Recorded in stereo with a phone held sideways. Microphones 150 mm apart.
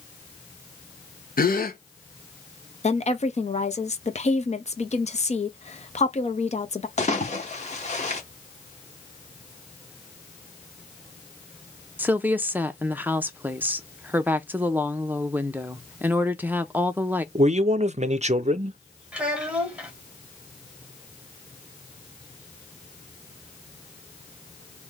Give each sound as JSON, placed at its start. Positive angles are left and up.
{"t": 1.4, "sound": "a gasp", "side_deg": 65, "distance_m": 0.7}
{"t": 2.8, "sound": "a woman speaking", "side_deg": 45, "distance_m": 0.7}
{"t": 7.0, "sound": "a splash", "side_deg": 45, "distance_m": 1.0}
{"t": 12.0, "sound": "a woman speaking", "side_deg": -10, "distance_m": 0.6}
{"t": 17.4, "sound": "a man speaking", "side_deg": -45, "distance_m": 0.5}
{"t": 19.1, "sound": "a child speaking", "side_deg": -10, "distance_m": 1.7}